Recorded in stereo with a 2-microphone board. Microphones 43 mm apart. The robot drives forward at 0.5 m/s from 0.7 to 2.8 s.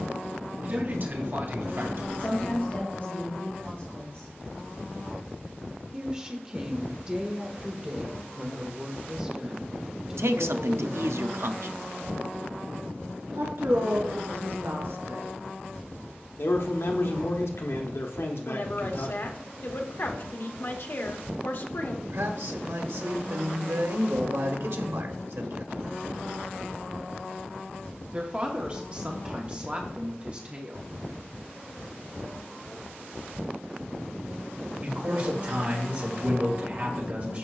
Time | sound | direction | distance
0.6 | a man speaking | 45° right (ahead or behind) | 2 m
2.2 | a woman speaking | 40° left (ahead or behind) | 2 m
5.9 | a woman speaking | 20° right (ahead or behind) | 1.1 m
10.2 | a man speaking | 75° right (ahead or behind) | 0.5 m
13.3 | a woman speaking | 75° right (ahead or behind) | 2.5 m
16.4 | a man speaking | 70° left (ahead or behind) | 0.9 m
18.4 | a woman speaking | 55° left (ahead or behind) | 1.1 m
22.1 | a man speaking | 75° right (ahead or behind) | 1.1 m
28.1 | a woman speaking | 30° right (ahead or behind) | 0.9 m
34.8 | a man speaking | 40° right (ahead or behind) | 2 m